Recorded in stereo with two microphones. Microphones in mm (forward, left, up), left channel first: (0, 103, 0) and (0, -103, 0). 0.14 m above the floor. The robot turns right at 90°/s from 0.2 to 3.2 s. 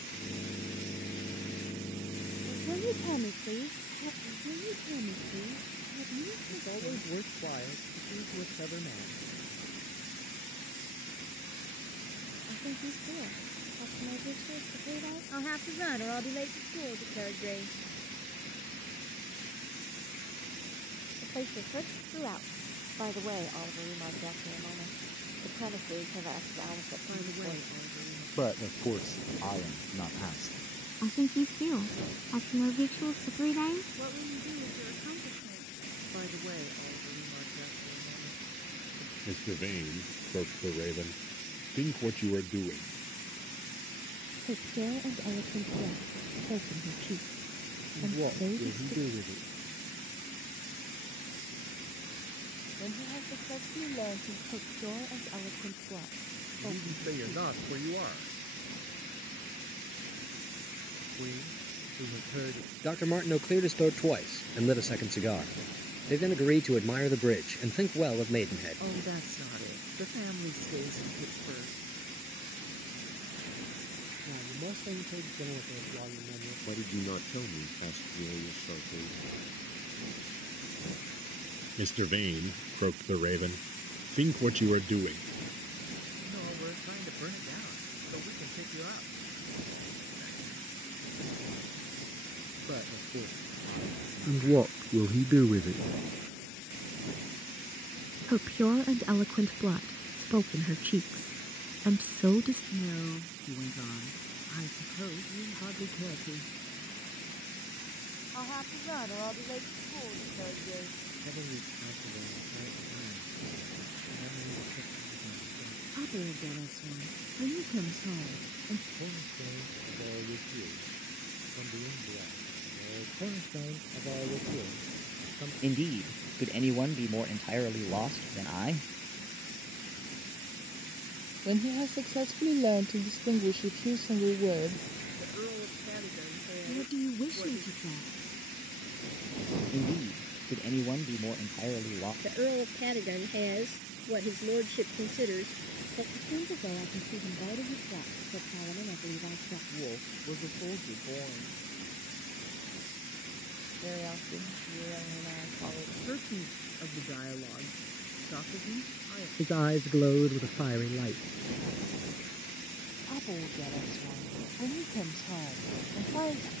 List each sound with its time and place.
2.5 s a woman speaking: 25° right; by 4.1 s 45° left
4.2 s a woman speaking: 50° right (ahead or behind)
6.5 s a man speaking: 55° left (ahead or behind)
12.5 s a woman speaking: 45° right (ahead or behind)
15.3 s a woman speaking: 10° left (ahead or behind)
21.2 s a woman speaking: 20° left (ahead or behind)
23.0 s a woman speaking: 20° right (ahead or behind)
27.1 s a woman speaking: 85° right
28.4 s a man speaking: 15° left (ahead or behind)
31.0 s a woman speaking: 10° left (ahead or behind)
34.0 s a woman speaking: 70° right (ahead or behind)
36.1 s a woman speaking: 75° right (ahead or behind)
39.2 s a man speaking: 5° left (ahead or behind)
44.5 s a woman speaking: 30° right (ahead or behind)
48.0 s a man speaking: 55° right (ahead or behind)
52.8 s a woman speaking: 25° left (ahead or behind)
54.5 s a woman speaking: 10° right (ahead or behind)
56.6 s a man speaking: 70° right (ahead or behind)
61.0 s a man speaking: 70° right (ahead or behind)
62.8 s a man speaking: centre (ahead or behind)
68.8 s a woman speaking: 80° right
74.2 s a man speaking: 45° right (ahead or behind)
76.7 s a man speaking: 35° left (ahead or behind)
81.8 s a man speaking: 40° right (ahead or behind)
86.2 s a man speaking: 85° right
92.7 s a man speaking: 80° right
94.3 s a man speaking: 10° right (ahead or behind)
98.3 s a woman speaking: 10° right (ahead or behind)
102.7 s a man speaking: 10° left (ahead or behind)
108.3 s a woman speaking: 20° left (ahead or behind)
111.2 s a man speaking: 65° right (ahead or behind)
115.9 s a woman speaking: 20° right (ahead or behind)
119.0 s a man speaking: 85° right
123.2 s a man speaking: 20° right (ahead or behind)
125.6 s a man speaking: 5° right (ahead or behind)
131.4 s a woman speaking: 25° right (ahead or behind)
135.2 s a woman speaking: 75° right (ahead or behind)
136.7 s a woman speaking: 25° left (ahead or behind)
139.7 s a man speaking: 10° left (ahead or behind)
142.2 s a woman speaking: 65° right (ahead or behind)
146.1 s a woman speaking: 35° left (ahead or behind)
149.7 s a woman speaking: 35° left (ahead or behind)
153.8 s a woman speaking: 10° right (ahead or behind)
156.1 s a man speaking: 15° left (ahead or behind)
159.4 s a man speaking: 10° left (ahead or behind)
163.1 s a woman speaking: 20° left (ahead or behind)